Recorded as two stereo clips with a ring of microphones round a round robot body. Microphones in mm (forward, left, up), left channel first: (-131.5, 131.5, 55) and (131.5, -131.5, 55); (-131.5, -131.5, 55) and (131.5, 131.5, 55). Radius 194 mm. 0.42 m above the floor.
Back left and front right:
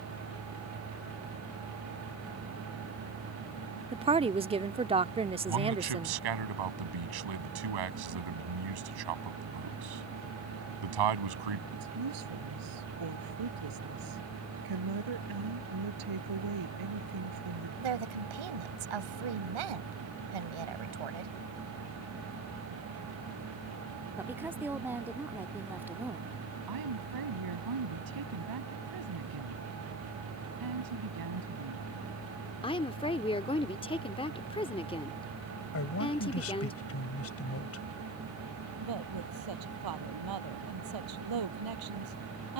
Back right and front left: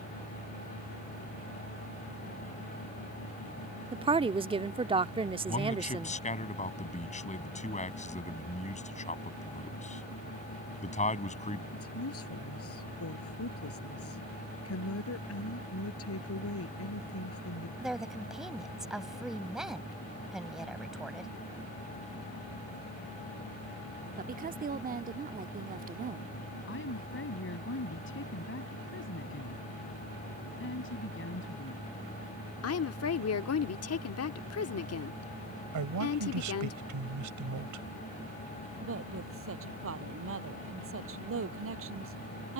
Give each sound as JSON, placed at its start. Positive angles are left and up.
{"t": 3.9, "sound": "a woman speaking", "azimuth_deg": 0}
{"t": 5.5, "sound": "a man speaking", "azimuth_deg": -65}
{"t": 11.7, "sound": "a woman speaking", "azimuth_deg": -80}
{"t": 17.8, "sound": "a woman speaking", "azimuth_deg": -45}
{"t": 24.2, "sound": "a woman speaking", "azimuth_deg": 30}
{"t": 26.7, "sound": "a woman speaking", "azimuth_deg": -75}
{"t": 32.6, "sound": "a woman speaking", "azimuth_deg": -155}
{"t": 35.7, "sound": "a man speaking", "azimuth_deg": 85}
{"t": 38.8, "sound": "a woman speaking", "azimuth_deg": -10}